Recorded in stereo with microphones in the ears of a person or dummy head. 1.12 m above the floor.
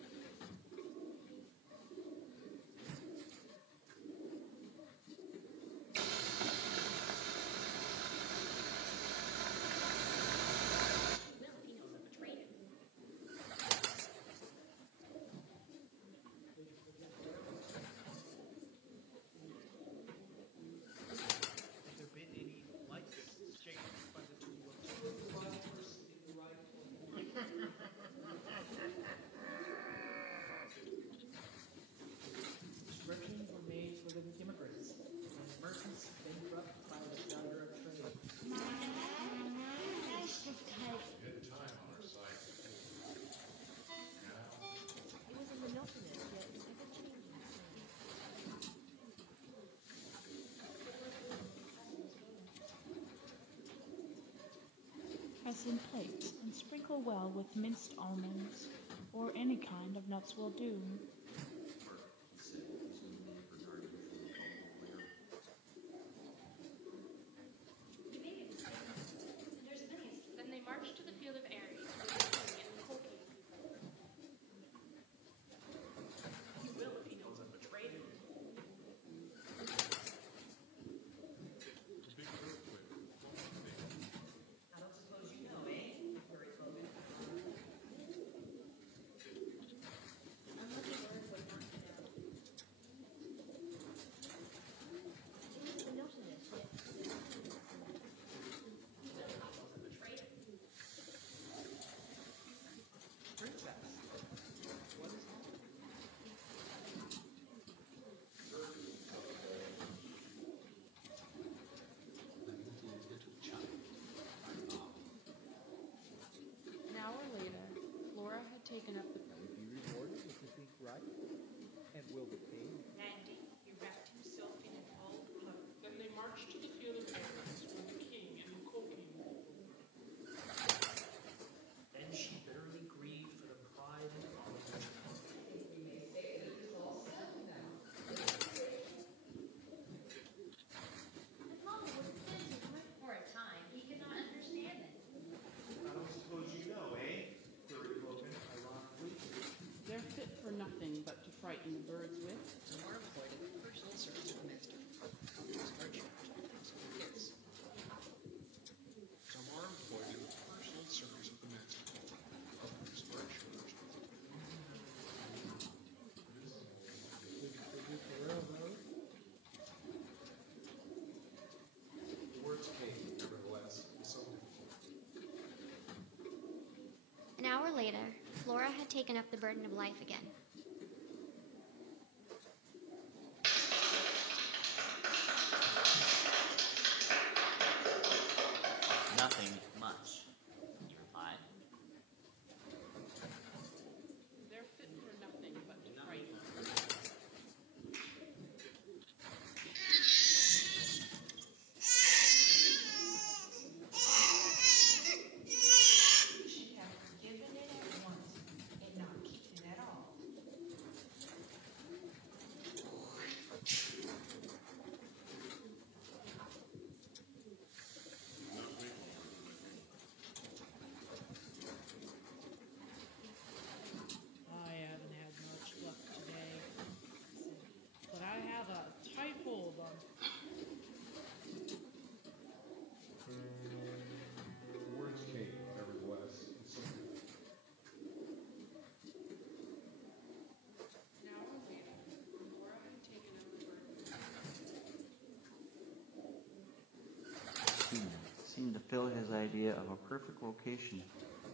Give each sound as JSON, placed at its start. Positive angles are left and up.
{"t": 6.0, "sound": "boiling", "side_deg": -45, "distance_m": 0.8}
{"t": 11.3, "sound": "a woman speaking", "side_deg": 55, "distance_m": 1.6}
{"t": 16.6, "sound": "a man speaking", "side_deg": 70, "distance_m": 4.0}
{"t": 21.9, "sound": "a man speaking", "side_deg": 5, "distance_m": 1.9}
{"t": 24.8, "sound": "a woman speaking", "side_deg": 35, "distance_m": 6.0}
{"t": 27.1, "sound": "laughter", "side_deg": -25, "distance_m": 2.0}
{"t": 32.8, "sound": "a man speaking", "side_deg": -80, "distance_m": 1.7}
{"t": 38.2, "sound": "a cupboard door", "side_deg": -35, "distance_m": 1.6}
{"t": 41.1, "sound": "a man speaking", "side_deg": -35, "distance_m": 8.0}
{"t": 43.9, "sound": "a ringtone", "side_deg": -10, "distance_m": 1.3}
{"t": 45.3, "sound": "a woman speaking", "side_deg": -50, "distance_m": 0.6}
{"t": 50.9, "sound": "a woman speaking", "side_deg": 25, "distance_m": 4.0}
{"t": 55.5, "sound": "a woman speaking", "side_deg": 40, "distance_m": 0.6}
{"t": 61.8, "sound": "a man speaking", "side_deg": 80, "distance_m": 2.5}
{"t": 64.1, "sound": "a clink", "side_deg": 85, "distance_m": 5.5}
{"t": 68.1, "sound": "a woman speaking", "side_deg": 40, "distance_m": 5.0}
{"t": 70.4, "sound": "a woman speaking", "side_deg": -5, "distance_m": 3.0}
{"t": 76.6, "sound": "a woman speaking", "side_deg": -70, "distance_m": 3.0}
{"t": 82.0, "sound": "a man speaking", "side_deg": 65, "distance_m": 1.2}
{"t": 84.7, "sound": "a man speaking", "side_deg": 65, "distance_m": 4.5}
{"t": 90.5, "sound": "a woman speaking", "side_deg": 30, "distance_m": 2.5}
{"t": 95.5, "sound": "a woman speaking", "side_deg": -55, "distance_m": 1.0}
{"t": 99.0, "sound": "a woman speaking", "side_deg": -25, "distance_m": 9.0}
{"t": 103.4, "sound": "a man speaking", "side_deg": -30, "distance_m": 1.7}
{"t": 108.4, "sound": "a man speaking", "side_deg": -75, "distance_m": 5.0}
{"t": 112.4, "sound": "a man speaking", "side_deg": -30, "distance_m": 4.0}
{"t": 116.9, "sound": "a woman speaking", "side_deg": 15, "distance_m": 1.1}
{"t": 119.3, "sound": "a man speaking", "side_deg": 15, "distance_m": 0.6}
{"t": 122.9, "sound": "a woman speaking", "side_deg": -60, "distance_m": 3.5}
{"t": 125.8, "sound": "a woman speaking", "side_deg": 35, "distance_m": 4.0}
{"t": 131.9, "sound": "a man speaking", "side_deg": -75, "distance_m": 3.0}
{"t": 135.2, "sound": "a woman speaking", "side_deg": 40, "distance_m": 7.0}
{"t": 141.5, "sound": "a woman speaking", "side_deg": -70, "distance_m": 1.7}
{"t": 143.0, "sound": "a woman speaking", "side_deg": -15, "distance_m": 7.0}
{"t": 145.8, "sound": "a man speaking", "side_deg": 15, "distance_m": 3.0}
{"t": 149.9, "sound": "a woman speaking", "side_deg": 10, "distance_m": 0.9}
{"t": 152.7, "sound": "a man speaking", "side_deg": -45, "distance_m": 2.5}
{"t": 159.3, "sound": "a man speaking", "side_deg": -70, "distance_m": 1.8}
{"t": 164.1, "sound": "a man speaking", "side_deg": 70, "distance_m": 5.5}
{"t": 167.4, "sound": "a man speaking", "side_deg": -60, "distance_m": 1.1}
{"t": 172.3, "sound": "a man speaking", "side_deg": -75, "distance_m": 3.0}
{"t": 177.4, "sound": "a woman speaking", "side_deg": -65, "distance_m": 0.7}
{"t": 183.4, "sound": "a clap", "side_deg": -55, "distance_m": 6.5}
{"t": 189.1, "sound": "a man speaking", "side_deg": -70, "distance_m": 1.4}
{"t": 194.5, "sound": "a woman speaking", "side_deg": -5, "distance_m": 2.0}
{"t": 195.8, "sound": "a man speaking", "side_deg": 80, "distance_m": 3.0}
{"t": 197.9, "sound": "a crack", "side_deg": -40, "distance_m": 2.5}
{"t": 199.8, "sound": "a baby crying", "side_deg": -70, "distance_m": 1.5}
{"t": 206.3, "sound": "a woman speaking", "side_deg": -85, "distance_m": 9.0}
{"t": 212.8, "sound": "throat clearing", "side_deg": -50, "distance_m": 6.0}
{"t": 218.4, "sound": "a man speaking", "side_deg": 55, "distance_m": 2.0}
{"t": 224.5, "sound": "a woman speaking", "side_deg": 40, "distance_m": 0.7}
{"t": 230.2, "sound": "a cough", "side_deg": -50, "distance_m": 2.5}
{"t": 233.3, "sound": "a piano", "side_deg": 85, "distance_m": 5.0}
{"t": 234.9, "sound": "a man speaking", "side_deg": -20, "distance_m": 2.0}
{"t": 241.2, "sound": "a woman speaking", "side_deg": 60, "distance_m": 2.5}
{"t": 247.7, "sound": "a man speaking", "side_deg": 20, "distance_m": 0.8}